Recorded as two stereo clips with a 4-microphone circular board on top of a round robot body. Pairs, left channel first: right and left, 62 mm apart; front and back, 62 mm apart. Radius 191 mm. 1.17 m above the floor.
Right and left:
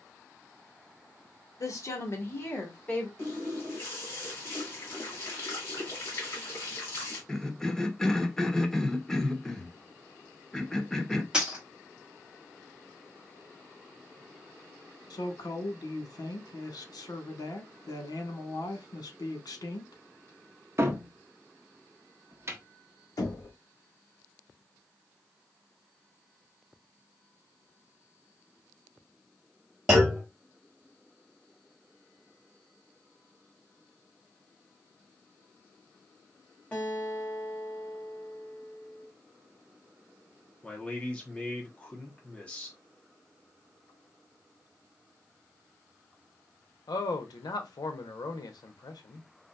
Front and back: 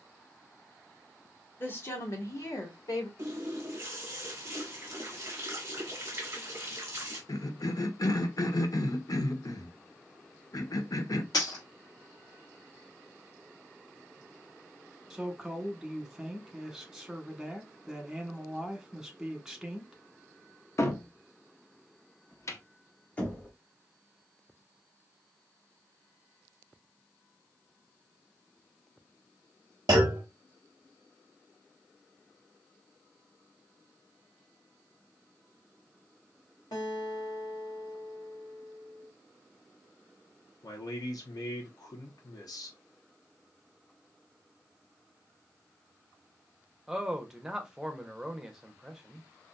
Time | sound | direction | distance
1.6 | a woman speaking | 55° right | 1.4 m
3.2 | a running tap | 130° right | 0.6 m
7.3 | a cough | 5° right | 1.0 m
11.3 | a dropped coin | 15° left | 1.3 m
15.1 | a man speaking | 95° right | 1.2 m
20.8 | a cupboard door | 40° left | 0.8 m
23.2 | knocking | 65° right | 1.2 m
29.9 | a clunk | 160° left | 0.7 m
36.7 | a guitar | 20° right | 0.9 m
40.6 | a man speaking | 20° right | 0.9 m
46.9 | a man speaking | 95° right | 0.7 m